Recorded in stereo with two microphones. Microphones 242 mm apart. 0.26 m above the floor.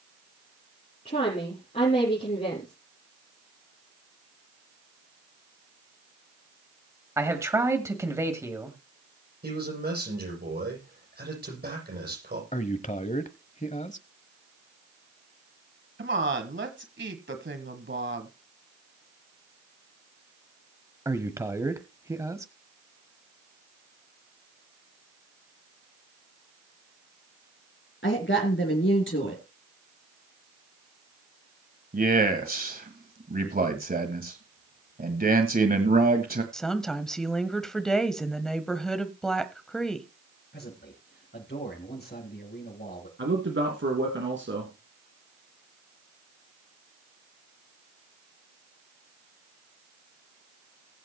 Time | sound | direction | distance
1.1 | a woman speaking | 30° left (ahead or behind) | 5 m
7.2 | a man speaking | 10° right (ahead or behind) | 1.7 m
9.4 | a man speaking | 45° right (ahead or behind) | 7.5 m
12.5 | a man speaking | 30° left (ahead or behind) | 1.0 m
16.0 | a woman speaking | 50° right (ahead or behind) | 1.6 m
21.1 | a man speaking | 15° right (ahead or behind) | 1.2 m
28.0 | a woman speaking | 55° left (ahead or behind) | 3.5 m
31.9 | a man speaking | 40° right (ahead or behind) | 1.6 m
36.5 | a woman speaking | centre (ahead or behind) | 1.1 m
40.5 | a man speaking | 45° left (ahead or behind) | 5.5 m
43.2 | a man speaking | 55° right (ahead or behind) | 2.5 m